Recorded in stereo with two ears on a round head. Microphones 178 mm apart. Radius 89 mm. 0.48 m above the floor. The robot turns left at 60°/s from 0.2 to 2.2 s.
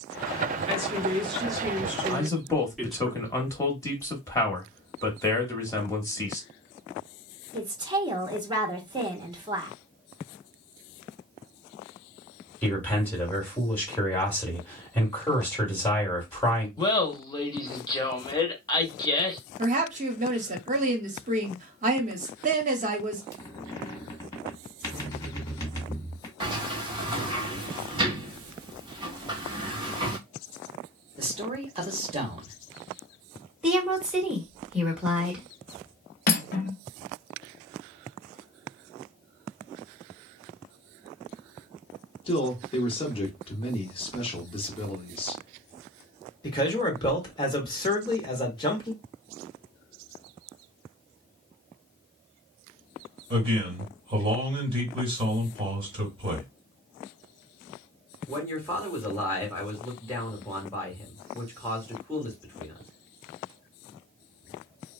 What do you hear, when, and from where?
0.7 s a woman speaking: 25° right (ahead or behind), 1.0 m; by 3.1 s centre (ahead or behind), 1.0 m
2.1 s a man speaking: 15° left (ahead or behind), 0.9 m
7.5 s a woman speaking: 20° right (ahead or behind), 1.0 m
12.6 s a man speaking: 10° left (ahead or behind), 1.7 m
16.8 s laughter: 20° left (ahead or behind), 0.8 m
19.6 s a woman speaking: 35° right (ahead or behind), 0.8 m
23.3 s a squeak: 15° left (ahead or behind), 1.7 m
26.4 s a sliding door: 25° right (ahead or behind), 0.9 m
31.2 s a man speaking: 30° right (ahead or behind), 1.0 m
33.6 s a woman speaking: 5° right (ahead or behind), 1.3 m
36.3 s cutlery clinking: 50° left (ahead or behind), 0.7 m
42.3 s a man speaking: 25° left (ahead or behind), 0.8 m
46.4 s a man speaking: 20° left (ahead or behind), 1.1 m
53.3 s a man speaking: 25° right (ahead or behind), 1.7 m
58.3 s a man speaking: 10° left (ahead or behind), 1.7 m